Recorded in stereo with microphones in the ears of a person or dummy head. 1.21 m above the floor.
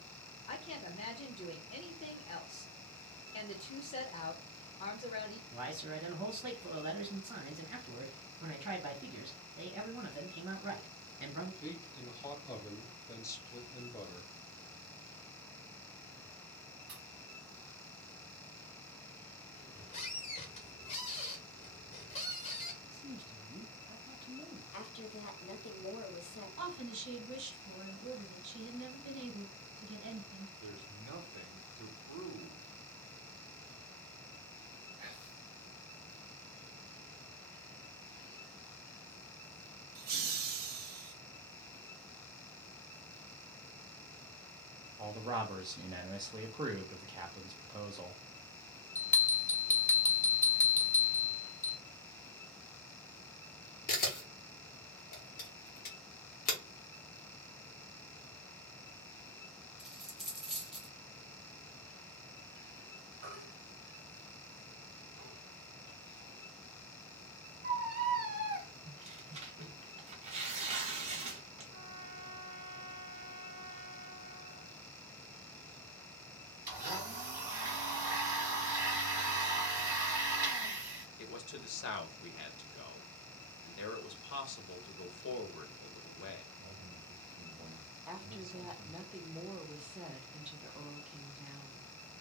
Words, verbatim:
I can't imagine doing anything else. And the two set out, arms around each... Well, I used to write on a whole slate full of letters and signs, and afterward, when I tried by figures, they, every one of them came out right. And from... Bake in a hot oven, then split in butter. Seems to me, I thought to know. After that, nothing more was said. Often as she had wished for in order that she had never been able to get anything. There's nothing to prove. All the robbers unanimously approved of the captain's proposal. To the south we had to go, and there it was possible to go forward a little way. After that, nothing more was said until the Earl came down.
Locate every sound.
0.5 s a woman speaking: 35° left (ahead or behind), 0.8 m
5.5 s a man speaking: 15° right (ahead or behind), 1.3 m
11.6 s a man speaking: 15° left (ahead or behind), 0.9 m
16.9 s a pop: 50° right (ahead or behind), 1.2 m
19.6 s a squeak: 35° left (ahead or behind), 0.8 m
22.8 s a man speaking: 25° right (ahead or behind), 1.3 m
24.7 s a woman speaking: 65° left (ahead or behind), 0.9 m
26.6 s a woman speaking: 65° right (ahead or behind), 1.3 m
30.6 s a man speaking: 75° right (ahead or behind), 1.0 m
35.0 s whispering: 25° right (ahead or behind), 1.0 m
40.0 s laughter: 50° right (ahead or behind), 1.0 m
45.0 s a man speaking: 15° right (ahead or behind), 0.7 m
49.0 s a bell: 15° left (ahead or behind), 0.6 m
53.9 s a camera shutter: 45° left (ahead or behind), 0.8 m
59.8 s a dropped coin: centre (ahead or behind), 0.5 m
63.2 s a baby crying: 65° right (ahead or behind), 1.2 m
68.8 s tearing paper: 35° right (ahead or behind), 0.6 m
71.7 s a trumpet: 10° left (ahead or behind), 0.9 m
76.7 s a blender: 15° right (ahead or behind), 1.2 m
81.2 s a man speaking: 70° left (ahead or behind), 0.6 m
86.6 s a man speaking: 50° right (ahead or behind), 0.8 m
88.1 s a woman speaking: 5° right (ahead or behind), 0.7 m